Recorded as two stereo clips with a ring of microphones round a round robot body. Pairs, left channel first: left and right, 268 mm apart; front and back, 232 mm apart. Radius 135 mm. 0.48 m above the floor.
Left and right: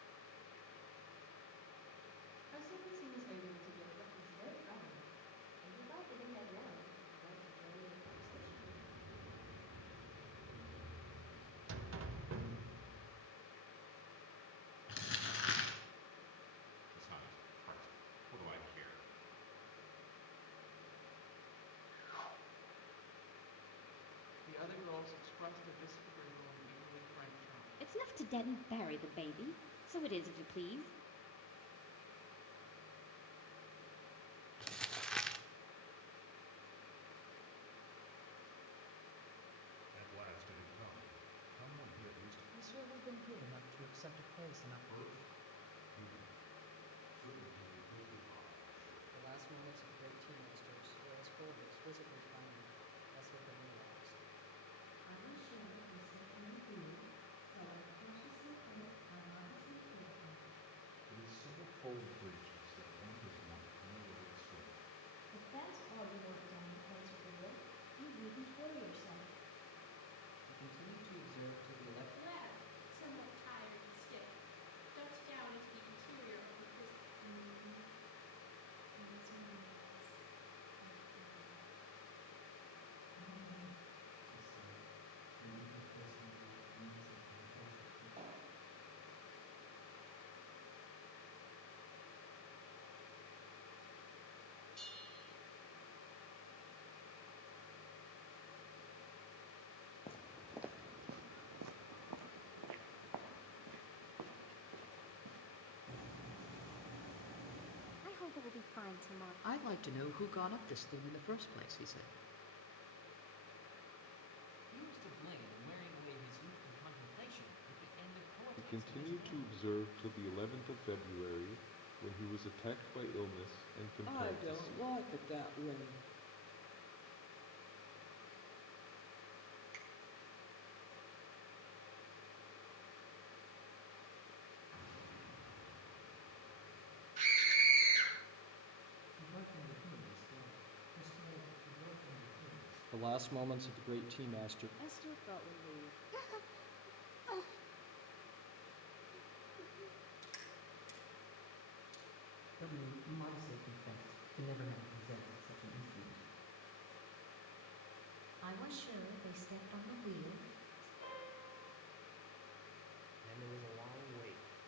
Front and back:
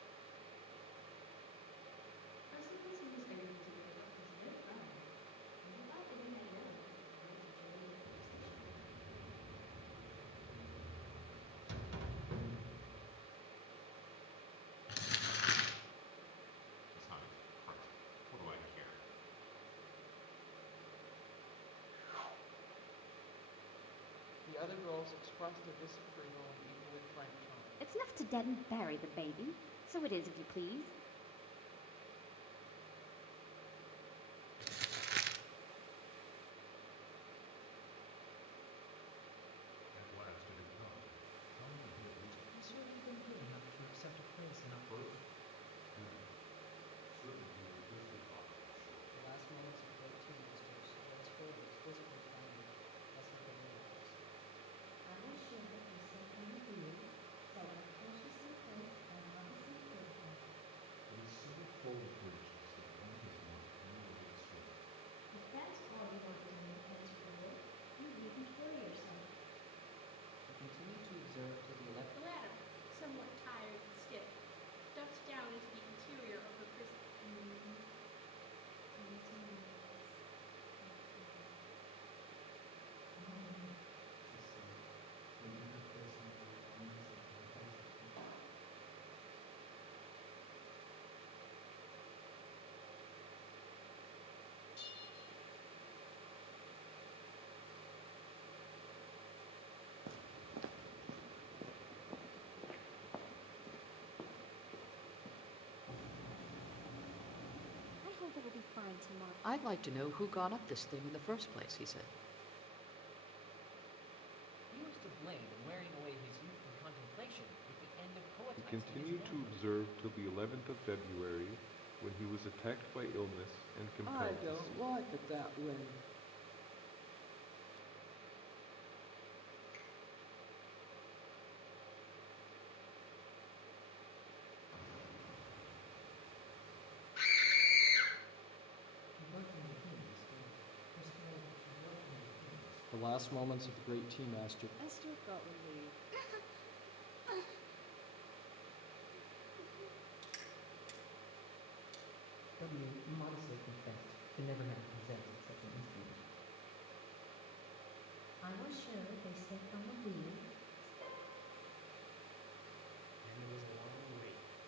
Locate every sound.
2.5 s a woman speaking: 5° left, 6.5 m
4.1 s a woman speaking: 10° right, 9.5 m
8.1 s a sliding door: 130° right, 1.1 m
14.9 s crumpling: 45° left, 2.5 m
16.9 s a man speaking: 40° right, 3 m
21.9 s a whoosh: 145° left, 1.3 m
24.5 s a woman speaking: 70° left, 2.5 m
27.8 s a woman speaking: 65° left, 0.9 m
34.6 s crumpling: 175° left, 0.7 m
39.9 s a man speaking: 40° right, 2 m
42.5 s a woman speaking: 15° right, 2 m
44.9 s a man speaking: 105° left, 5.5 m
49.1 s a man speaking: 45° right, 2.0 m
55.1 s a woman speaking: 125° left, 3.5 m
61.1 s a man speaking: 175° right, 3 m
65.3 s a woman speaking: 25° left, 3.5 m
70.5 s a man speaking: 110° left, 3.5 m
72.2 s a woman speaking: 85° left, 6.5 m
77.2 s a woman speaking: 70° right, 6 m
83.1 s a man speaking: 85° left, 8 m
88.2 s an explosion: 155° right, 1.1 m
94.8 s a bell: 5° left, 1.2 m
100.1 s footsteps: 155° left, 0.9 m; by 105.8 s 75° right, 4 m
105.9 s boiling: 35° right, 9 m
108.0 s a woman speaking: 160° left, 0.7 m
109.4 s a woman speaking: 85° left, 0.9 m
114.7 s a man speaking: 95° left, 2 m
118.6 s a man speaking: 110° left, 0.9 m
124.1 s a woman speaking: 125° left, 1.4 m
129.7 s a finger snap: 80° right, 3.5 m
134.7 s an explosion: 80° left, 8.5 m
137.2 s a scream: 25° right, 4.5 m
139.2 s a man speaking: 35° left, 4 m
141.6 s a man speaking: 25° right, 8.5 m
142.9 s a man speaking: 45° right, 0.9 m
144.8 s a woman speaking: 140° left, 0.7 m
146.1 s a gasp: 165° left, 0.8 m
150.2 s crushing: 165° left, 5 m
152.6 s a man speaking: 45° left, 2 m
158.4 s a woman speaking: 75° right, 2 m
161.0 s a piano: 120° left, 6.5 m
163.2 s a man speaking: 170° right, 1.5 m